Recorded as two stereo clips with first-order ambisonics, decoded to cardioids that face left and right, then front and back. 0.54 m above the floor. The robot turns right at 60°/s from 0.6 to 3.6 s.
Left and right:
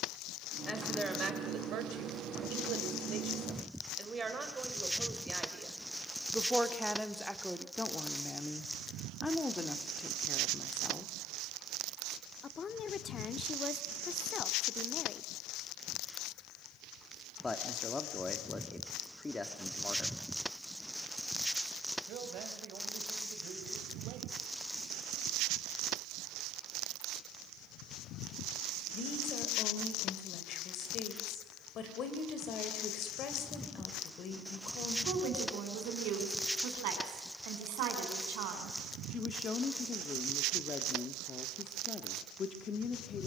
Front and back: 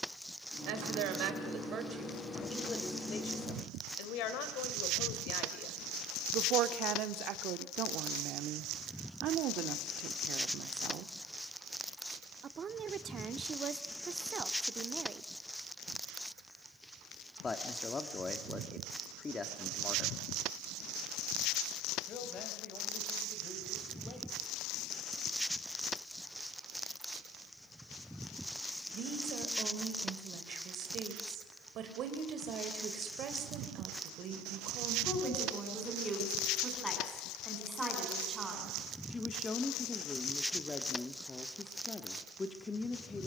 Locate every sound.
0.7 s a woman speaking: 170° left, 2.5 m; by 5.8 s 15° right, 2.5 m
6.3 s a woman speaking: straight behind, 1.0 m
7.8 s a woman speaking: 165° left, 1.1 m
12.4 s a woman speaking: 135° left, 0.8 m
17.4 s a man speaking: 40° left, 1.1 m
22.1 s a man speaking: 55° right, 3.5 m
28.9 s a woman speaking: 135° left, 3 m
35.0 s a woman speaking: 100° right, 5 m
39.1 s a woman speaking: 65° left, 1.1 m